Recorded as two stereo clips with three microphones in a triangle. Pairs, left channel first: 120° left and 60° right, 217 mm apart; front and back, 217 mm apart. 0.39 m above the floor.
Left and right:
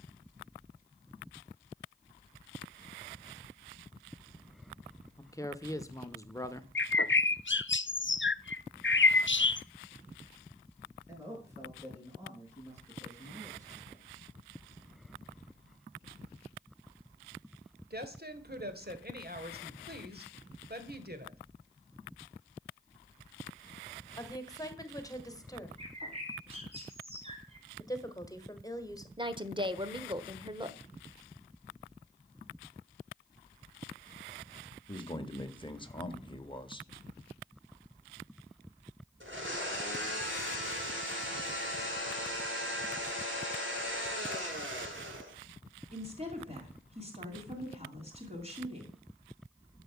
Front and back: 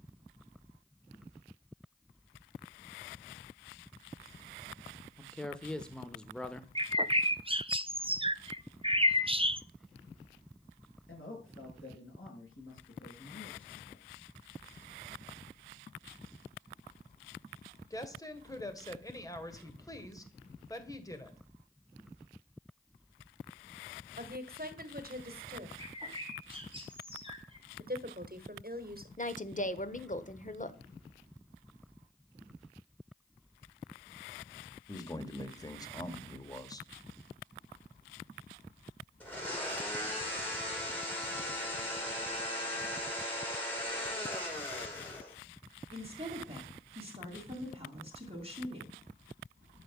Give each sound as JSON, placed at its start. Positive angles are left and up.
{"t": 5.2, "sound": "a man speaking", "azimuth_deg": 80, "distance_m": 0.9}
{"t": 6.8, "sound": "a bird", "azimuth_deg": 120, "distance_m": 0.5}
{"t": 11.1, "sound": "a man speaking", "azimuth_deg": 15, "distance_m": 8.5}
{"t": 17.9, "sound": "a woman speaking", "azimuth_deg": -70, "distance_m": 2.0}
{"t": 24.2, "sound": "a woman speaking", "azimuth_deg": -175, "distance_m": 1.7}
{"t": 25.8, "sound": "a bird", "azimuth_deg": -115, "distance_m": 3.5}
{"t": 27.8, "sound": "a woman speaking", "azimuth_deg": -175, "distance_m": 1.6}
{"t": 29.2, "sound": "a woman speaking", "azimuth_deg": -10, "distance_m": 1.1}
{"t": 34.9, "sound": "a man speaking", "azimuth_deg": 65, "distance_m": 1.3}
{"t": 39.2, "sound": "a blender", "azimuth_deg": -80, "distance_m": 5.0}
{"t": 45.9, "sound": "a woman speaking", "azimuth_deg": -115, "distance_m": 3.5}